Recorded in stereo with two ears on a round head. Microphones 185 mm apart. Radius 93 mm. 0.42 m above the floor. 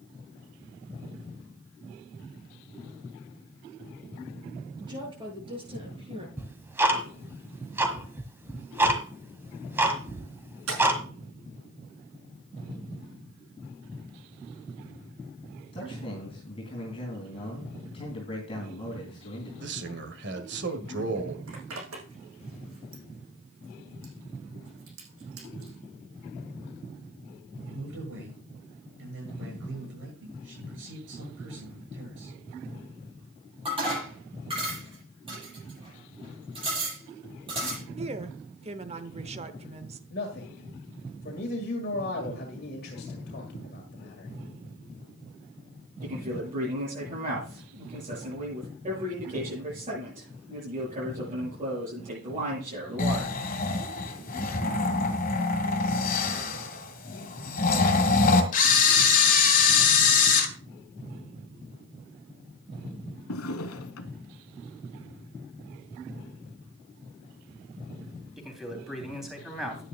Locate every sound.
4.8 s a woman speaking: 25° right (ahead or behind), 8 m; by 6.3 s 30° right (ahead or behind), 6 m
6.4 s ticking: 10° right (ahead or behind), 1.5 m
10.7 s tapping: 75° right (ahead or behind), 5.5 m
15.7 s a man speaking: 30° left (ahead or behind), 3.5 m
19.6 s a man speaking: 60° right (ahead or behind), 1.7 m
21.5 s a zipper: 80° right, 6.5 m
27.7 s a man speaking: 70° right (ahead or behind), 8 m
33.6 s dishes clattering: 30° right (ahead or behind), 8 m
38.0 s a woman speaking: 30° right (ahead or behind), 0.9 m
40.1 s a man speaking: 50° left (ahead or behind), 1.9 m
46.0 s a man speaking: 35° right (ahead or behind), 8 m
53.0 s snoring: 45° left (ahead or behind), 1.9 m
58.5 s a camera shutter: 45° left (ahead or behind), 1.9 m
63.3 s a drawer: 80° left, 0.9 m
68.4 s a man speaking: centre (ahead or behind), 3 m